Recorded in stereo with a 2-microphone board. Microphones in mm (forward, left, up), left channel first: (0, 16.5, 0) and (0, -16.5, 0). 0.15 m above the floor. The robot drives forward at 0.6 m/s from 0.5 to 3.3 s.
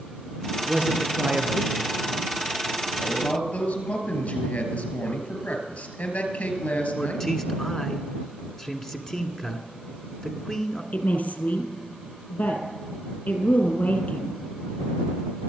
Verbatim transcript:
Was it the cry of victory? How about those muffins you had this morning for breakfast and that cake last Or night? taste I, Trimsitinka, the queen of... It may sleep, but it will awaken.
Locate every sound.
0.7 s a man speaking: 30° right (ahead or behind), 2.5 m; by 2.0 s 25° right (ahead or behind), 3 m
2.9 s a man speaking: 60° left (ahead or behind), 3 m
7.0 s a man speaking: 20° left (ahead or behind), 1.4 m
10.9 s a woman speaking: 60° left (ahead or behind), 3 m